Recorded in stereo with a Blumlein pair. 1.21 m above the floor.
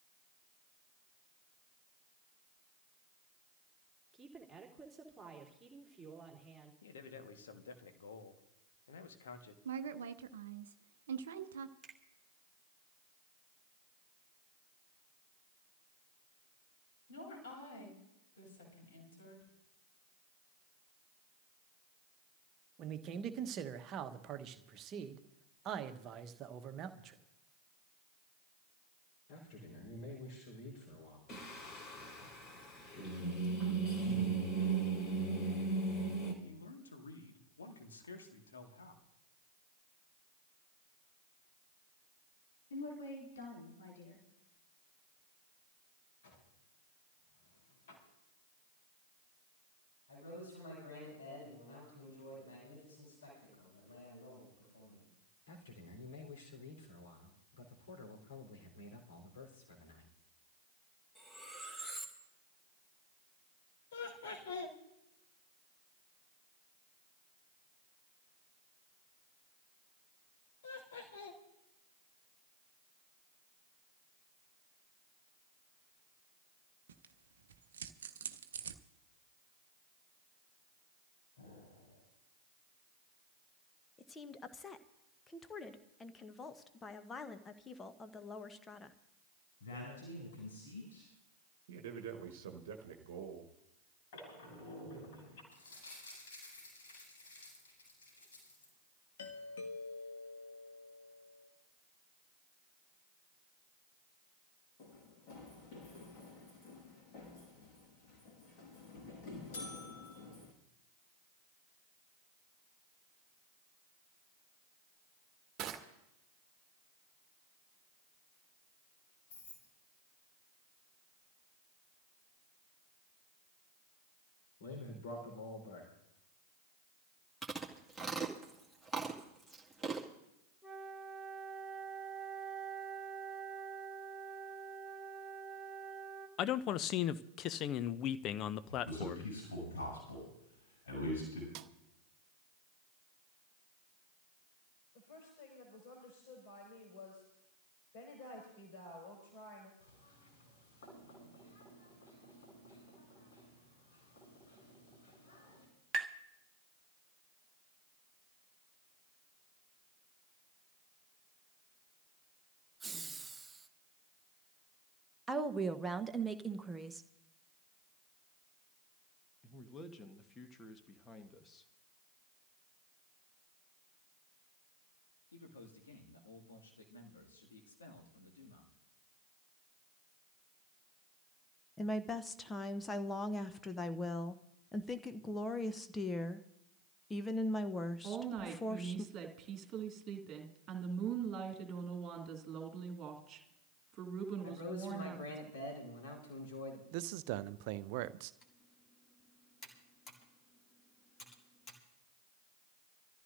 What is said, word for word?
Keep an adequate supply of heating fuel on hand. He had evidently some definite goal, and I was conscious. Margaret wiped her eyes and tried to talk. Nor I, the second answered. When we came to consider how the party should proceed, I advised the over mountain trip. After dinner, you may wish to read for a while. Learn to read. One can scarcely tell how. In what way done, my dear? I rose from my granite bed and went out to enjoy the magnificent spectacle that lay alone before me. After dinner, you may wish to read for a while, but the porter will probably have made up all the berths for the night. It seemed upset, contorted, and convulsed by a violent upheaval of the lower strata. Vanity and conceit? He had evidently some definite goal. Lane had brought them all back. I don't want a scene of kissing and weeping on the platform. It was a peaceful gospel, and we did. The first thing that was understood by me was, Benedict be thou, O trine. I will wheel round and make inquiries. In religion, the future is behind us. He proposed again that all Bolshevik members should be expelled from the Duma. In my best times, I long after thy will, and think it glorious, dear, even in my worst. All night force... Eunice lay peacefully sleeping, and the moon lighted on Owanda's lonely watch. For Reuben was rose from my granite bed and went out to enjoy the... This is done in plain words.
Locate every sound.
4.1 s a woman speaking: 5° right, 3 m
6.8 s a man speaking: 65° left, 1.5 m
9.7 s a woman speaking: 65° right, 0.6 m
11.8 s a finger snap: 15° right, 1.8 m
17.1 s a woman speaking: 60° left, 6.5 m
22.8 s a man speaking: 30° right, 1.2 m
29.3 s a man speaking: 50° left, 4 m
31.3 s singing: 35° left, 4 m
36.4 s a man speaking: 70° left, 1.9 m
42.7 s a woman speaking: 65° left, 2.5 m
46.2 s a drawer: 60° left, 4.5 m
50.1 s a man speaking: 65° left, 8 m
55.5 s a man speaking: 60° left, 4 m
61.1 s cutlery clinking: 10° left, 2.5 m
63.9 s laughter: 60° left, 3.5 m
70.6 s laughter: 60° left, 3.5 m
76.9 s tearing paper: 65° right, 0.8 m
81.4 s an explosion: 65° left, 8 m
84.0 s a woman speaking: 20° left, 1.1 m
89.6 s a man speaking: 60° left, 7.5 m
91.7 s a man speaking: 55° right, 1.2 m
94.1 s a squeak: 55° left, 6 m
95.5 s crumpling: 70° left, 9.5 m
99.2 s a doorbell: 60° left, 1.6 m
104.8 s running footsteps: 40° left, 4 m
109.5 s a buzzer: 60° left, 7 m
115.6 s crushing: 30° right, 1.6 m
119.3 s keys jangling: 60° left, 4 m
124.6 s a man speaking: 55° left, 4.5 m
127.4 s chewing: straight ahead, 2.5 m
130.6 s a flute: 15° right, 1.4 m
136.4 s a man speaking: 35° left, 0.6 m
138.7 s a man speaking: 65° left, 9 m
141.6 s a snare drum: 40° right, 0.6 m
144.9 s a woman speaking: 45° left, 5 m
149.8 s knocking: 65° left, 7.5 m
155.9 s tapping: 20° right, 1.3 m
162.8 s laughter: 10° right, 0.7 m
165.3 s a woman speaking: 10° right, 0.9 m
169.4 s a man speaking: 20° left, 1.4 m
175.3 s a man speaking: 70° left, 2.5 m
181.8 s a woman speaking: 10° left, 0.7 m
188.0 s a woman speaking: 30° right, 2.5 m
194.4 s a man speaking: 55° left, 4.5 m
196.9 s a man speaking: 45° right, 0.5 m
198.4 s typing on a keyboard: 25° left, 2.5 m